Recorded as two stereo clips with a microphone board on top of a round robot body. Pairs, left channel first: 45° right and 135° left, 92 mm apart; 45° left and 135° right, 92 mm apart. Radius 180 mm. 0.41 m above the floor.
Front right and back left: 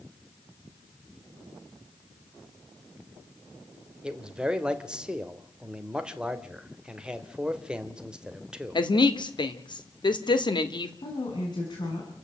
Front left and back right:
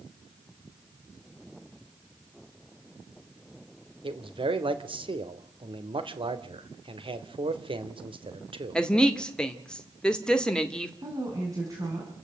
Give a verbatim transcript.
It was very like a seal, only much larger, and had four fins instead of two. As Neek thinks, this dissonant eth- Hello, Answer Trot.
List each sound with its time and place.
4.0 s a man speaking: 145° right, 2.5 m
8.8 s a woman speaking: 35° right, 2 m
11.0 s a woman speaking: 80° right, 6.5 m